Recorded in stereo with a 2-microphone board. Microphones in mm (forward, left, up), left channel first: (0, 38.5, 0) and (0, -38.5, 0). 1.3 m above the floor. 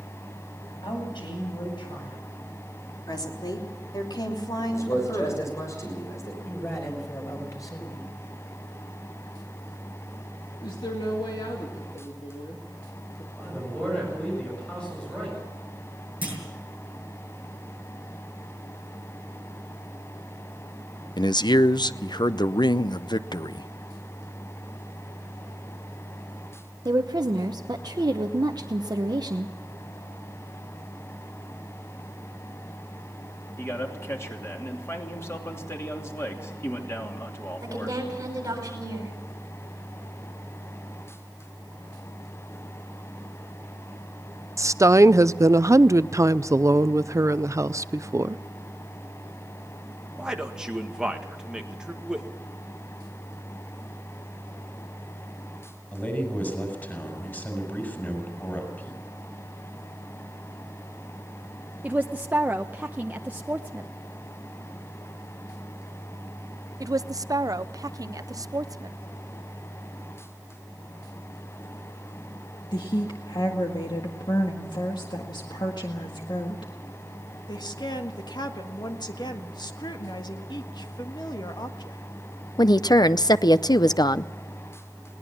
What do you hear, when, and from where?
0.8 s a woman speaking: 85° left, 9 m
3.1 s a woman speaking: 65° left (ahead or behind), 3.5 m
4.7 s a man speaking: 40° left (ahead or behind), 7 m
6.5 s a man speaking: 45° left (ahead or behind), 5.5 m
10.6 s a woman speaking: 80° left, 2.5 m
13.4 s a man speaking: 10° left (ahead or behind), 8 m
16.2 s a clunk: 20° right (ahead or behind), 6 m
21.2 s a man speaking: 70° left (ahead or behind), 0.6 m
26.9 s a woman speaking: 60° right (ahead or behind), 0.9 m
33.6 s a man speaking: 35° left (ahead or behind), 3 m
37.6 s a woman speaking: 40° right (ahead or behind), 8 m
44.6 s a woman speaking: 40° right (ahead or behind), 0.5 m
50.2 s a man speaking: 10° right (ahead or behind), 1.8 m
55.9 s a man speaking: 25° left (ahead or behind), 5.5 m
61.8 s a woman speaking: 20° right (ahead or behind), 0.6 m
66.8 s a woman speaking: 50° right (ahead or behind), 0.7 m
72.7 s a woman speaking: 75° left (ahead or behind), 1.8 m
77.5 s a woman speaking: 65° left (ahead or behind), 1.6 m
82.6 s a woman speaking: 60° left (ahead or behind), 0.6 m